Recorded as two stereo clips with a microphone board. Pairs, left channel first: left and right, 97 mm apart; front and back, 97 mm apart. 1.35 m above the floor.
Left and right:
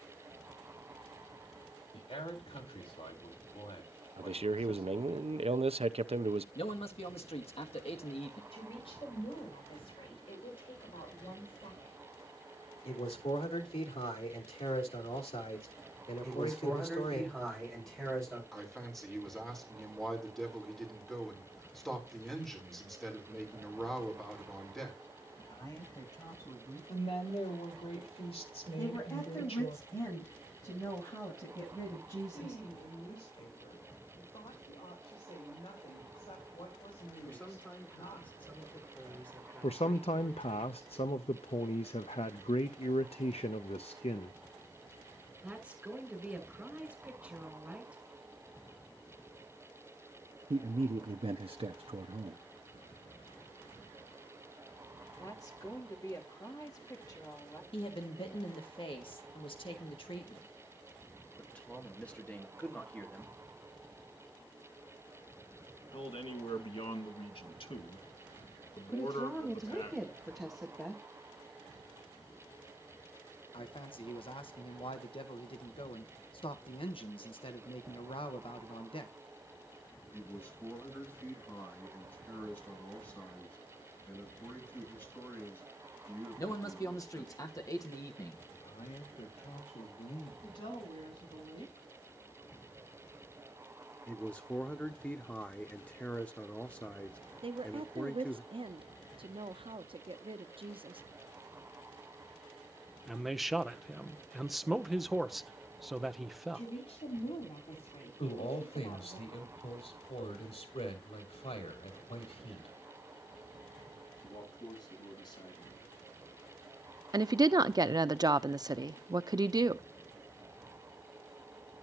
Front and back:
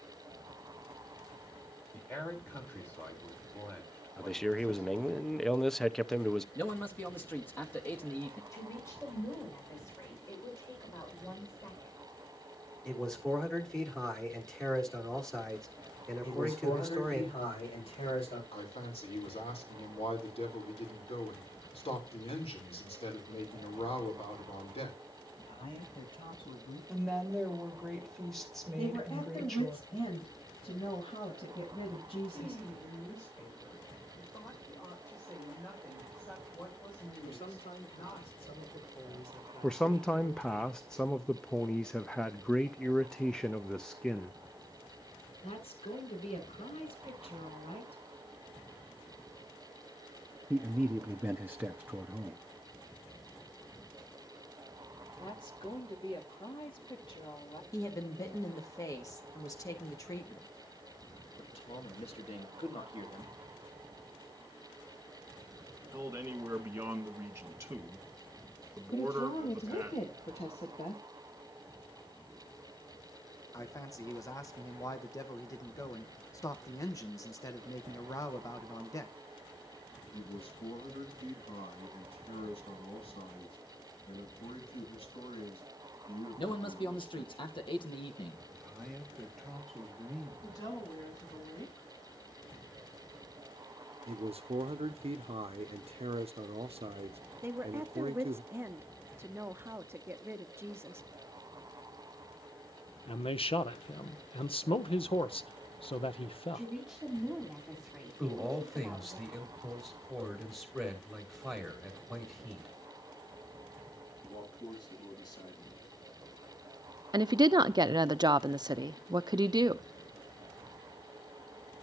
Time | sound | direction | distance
1.9 | a man speaking | 70° left | 4 m
4.2 | a man speaking | 85° right | 0.6 m
6.5 | a man speaking | 70° left | 1.6 m
8.5 | a woman speaking | 60° left | 6 m
12.8 | a man speaking | 85° left | 3 m
16.2 | a man speaking | 5° left | 6 m
18.5 | a man speaking | 5° left | 4 m
25.4 | a man speaking | 35° left | 8.5 m
26.9 | a woman speaking | 85° left | 3.5 m
28.8 | a woman speaking | 35° left | 9 m
32.3 | a woman speaking | 60° left | 4.5 m
37.2 | a man speaking | 15° left | 4.5 m
39.6 | a man speaking | 85° left | 0.6 m
45.4 | a woman speaking | 10° right | 6 m
50.5 | a man speaking | 110° right | 0.6 m
55.2 | a woman speaking | 35° left | 3 m
57.7 | a woman speaking | 55° left | 1.7 m
61.4 | a man speaking | 15° left | 2.5 m
65.9 | a man speaking | 115° left | 1.8 m
68.9 | a woman speaking | straight ahead | 2 m
73.5 | a man speaking | 55° left | 1.1 m
80.1 | a man speaking | 20° left | 8.5 m
86.4 | a man speaking | 35° left | 1.6 m
88.5 | a man speaking | 90° left | 1.5 m
90.4 | a woman speaking | 50° left | 8.5 m
94.1 | a man speaking | 165° left | 0.6 m
97.4 | a woman speaking | 115° right | 0.7 m
103.1 | a man speaking | straight ahead | 0.9 m
106.5 | a woman speaking | 95° left | 4 m
108.2 | a man speaking | 90° left | 3.5 m
114.2 | a man speaking | 45° left | 9 m
117.1 | a woman speaking | 135° right | 0.6 m